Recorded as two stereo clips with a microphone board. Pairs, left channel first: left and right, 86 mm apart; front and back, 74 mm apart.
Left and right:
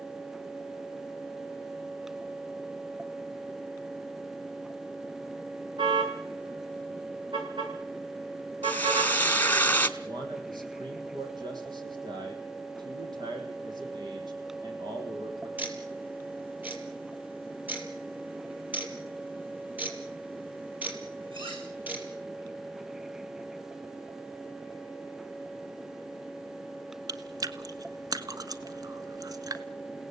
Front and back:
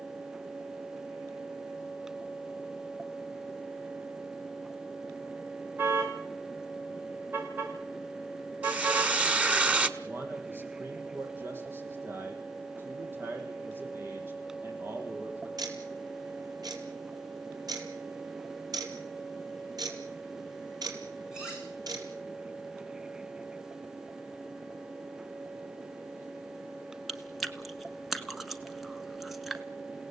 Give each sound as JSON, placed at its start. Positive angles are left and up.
{"t": 5.8, "sound": "a car horn", "azimuth_deg": -115, "distance_m": 7.0}
{"t": 8.6, "sound": "frying", "azimuth_deg": 130, "distance_m": 1.3}
{"t": 10.0, "sound": "a man speaking", "azimuth_deg": -120, "distance_m": 6.0}
{"t": 15.6, "sound": "ticking", "azimuth_deg": -160, "distance_m": 4.5}
{"t": 21.3, "sound": "cutlery clinking", "azimuth_deg": -100, "distance_m": 7.0}
{"t": 27.1, "sound": "chewing", "azimuth_deg": -90, "distance_m": 1.4}